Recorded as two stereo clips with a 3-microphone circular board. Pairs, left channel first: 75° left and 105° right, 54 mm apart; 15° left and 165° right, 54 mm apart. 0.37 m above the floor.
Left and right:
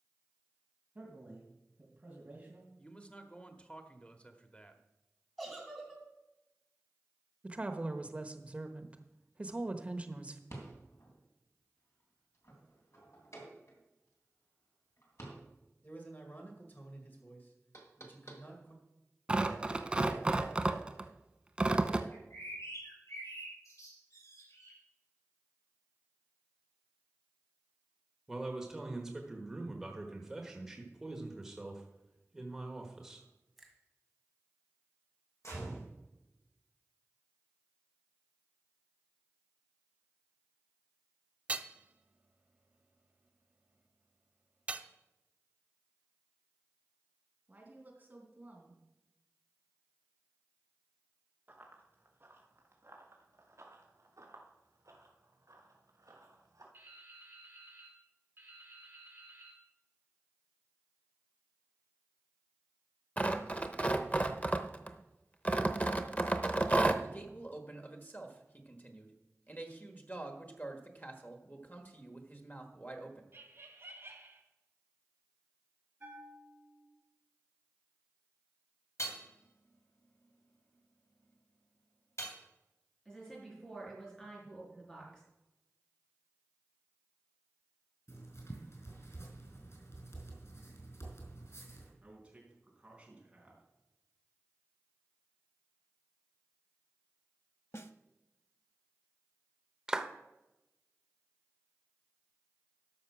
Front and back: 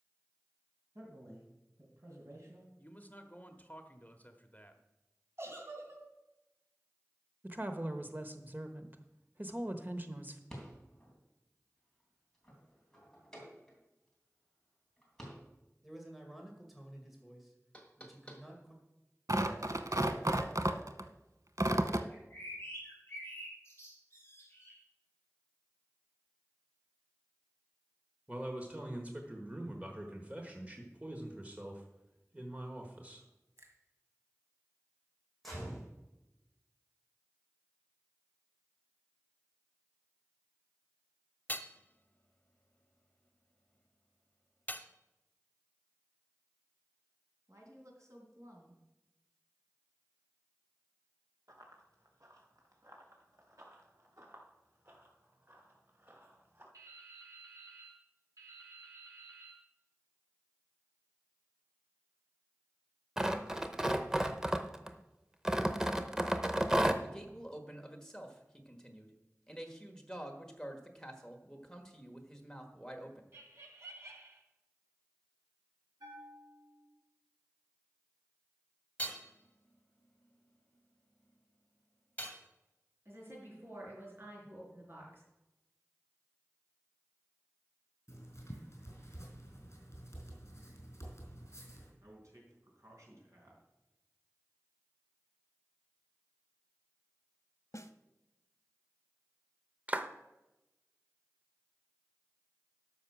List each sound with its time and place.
0.9 s a man speaking: 170° right, 2.5 m
2.8 s a man speaking: 30° left, 1.0 m
5.4 s a giggle: 160° left, 2.5 m
7.4 s a woman speaking: 155° right, 1.0 m
10.5 s a rattle: 95° left, 3 m
15.8 s a man speaking: 105° left, 2 m
17.7 s knocking: 80° left, 1.6 m
19.3 s tearing paper: straight behind, 0.7 m
22.1 s a bird: 65° left, 7 m
28.3 s a man speaking: straight behind, 1.3 m
33.6 s a finger snap: 165° left, 1.9 m
35.4 s a gunshot: 100° left, 6.5 m
41.5 s hammering: 40° right, 0.6 m
47.5 s a woman speaking: 165° right, 3 m
51.5 s running footsteps: 165° right, 2.5 m; by 56.6 s 120° right, 4.5 m
56.7 s dripping: 155° right, 3.5 m
63.2 s tearing paper: 120° left, 0.7 m
67.0 s a man speaking: 85° left, 1.4 m
73.3 s laughter: 140° right, 2.5 m
76.0 s a bell: 160° right, 5.5 m
79.0 s hammering: 75° left, 2 m
83.0 s a woman speaking: 150° left, 4.5 m
88.1 s writing: 50° left, 3.5 m
92.0 s a man speaking: 175° right, 4 m
97.7 s a snare drum: 35° left, 0.6 m
99.9 s a clap: 165° right, 0.6 m